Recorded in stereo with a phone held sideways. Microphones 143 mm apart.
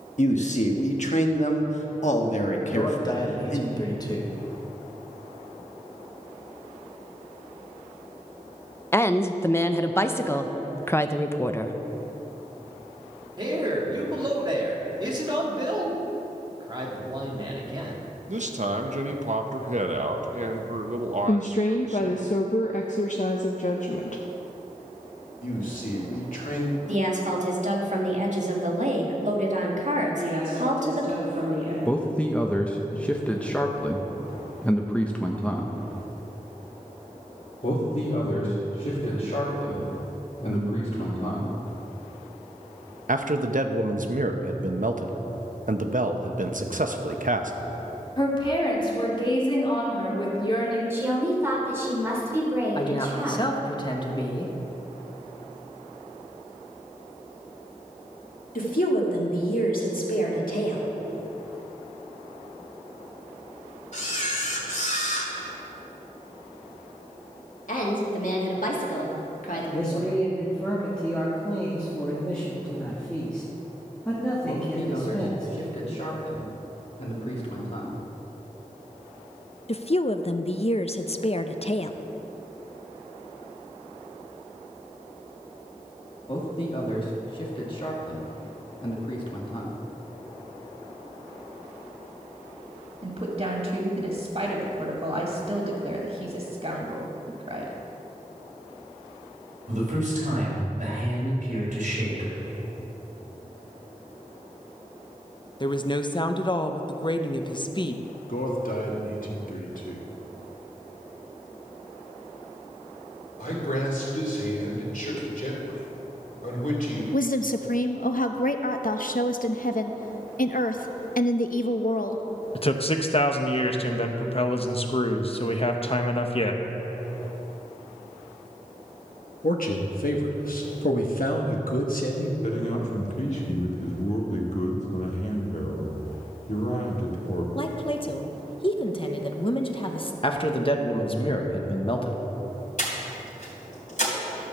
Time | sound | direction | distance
0.2 | a man speaking | 55° left (ahead or behind) | 1.1 m
2.7 | a man speaking | 25° left (ahead or behind) | 1.2 m
8.9 | a woman speaking | 15° left (ahead or behind) | 0.5 m
13.4 | a man speaking | 30° right (ahead or behind) | 2 m
18.3 | a man speaking | 55° right (ahead or behind) | 0.9 m
21.3 | a woman speaking | 60° left (ahead or behind) | 0.6 m
25.4 | a man speaking | 65° left (ahead or behind) | 2.5 m
26.9 | a woman speaking | 55° right (ahead or behind) | 1.7 m
30.2 | a woman speaking | 75° right (ahead or behind) | 1.6 m
31.9 | a man speaking | 10° left (ahead or behind) | 0.7 m
37.6 | a man speaking | 55° left (ahead or behind) | 3 m
43.1 | a man speaking | 65° right (ahead or behind) | 0.8 m
48.2 | a woman speaking | 35° left (ahead or behind) | 2.5 m
50.9 | a woman speaking | 15° right (ahead or behind) | 3 m
52.8 | a man speaking | 30° left (ahead or behind) | 1.2 m
58.5 | a woman speaking | 80° left | 2 m
63.9 | a camera shutter | 55° left (ahead or behind) | 1.6 m
67.7 | a woman speaking | 70° left (ahead or behind) | 2 m
69.7 | a man speaking | 5° left (ahead or behind) | 1.5 m
74.5 | a man speaking | 45° left (ahead or behind) | 3 m
79.7 | a woman speaking | 45° left (ahead or behind) | 0.5 m
86.3 | a man speaking | 35° left (ahead or behind) | 1.6 m
93.0 | a woman speaking | 45° right (ahead or behind) | 1.7 m
99.7 | a man speaking | 60° right (ahead or behind) | 4.5 m
105.6 | a woman speaking | 35° left (ahead or behind) | 0.6 m
108.3 | a man speaking | 70° left (ahead or behind) | 1.7 m
113.4 | a man speaking | 65° left (ahead or behind) | 3 m
117.1 | a woman speaking | 70° left (ahead or behind) | 0.7 m
122.5 | a man speaking | 40° left (ahead or behind) | 0.8 m
129.4 | a man speaking | 75° left (ahead or behind) | 1.0 m
132.4 | a man speaking | 55° left (ahead or behind) | 1.8 m
137.6 | a woman speaking | 35° left (ahead or behind) | 0.8 m
140.2 | a man speaking | 40° left (ahead or behind) | 1.0 m
142.8 | breathing | 60° left (ahead or behind) | 3 m